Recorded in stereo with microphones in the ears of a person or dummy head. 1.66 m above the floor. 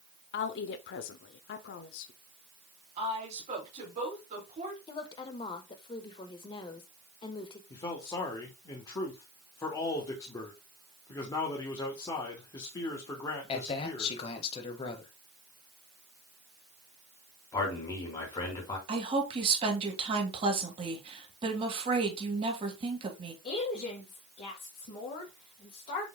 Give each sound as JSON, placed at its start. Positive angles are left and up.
{"t": 0.3, "sound": "a woman speaking", "side_deg": 65, "distance_m": 0.6}
{"t": 3.0, "sound": "a woman speaking", "side_deg": -35, "distance_m": 2.5}
{"t": 4.9, "sound": "a woman speaking", "side_deg": 30, "distance_m": 1.0}
{"t": 7.7, "sound": "a man speaking", "side_deg": 20, "distance_m": 1.0}
{"t": 13.5, "sound": "a man speaking", "side_deg": 40, "distance_m": 0.9}
{"t": 17.5, "sound": "a man speaking", "side_deg": 25, "distance_m": 2.5}
{"t": 18.9, "sound": "a woman speaking", "side_deg": -30, "distance_m": 1.7}
{"t": 23.4, "sound": "a woman speaking", "side_deg": 40, "distance_m": 2.0}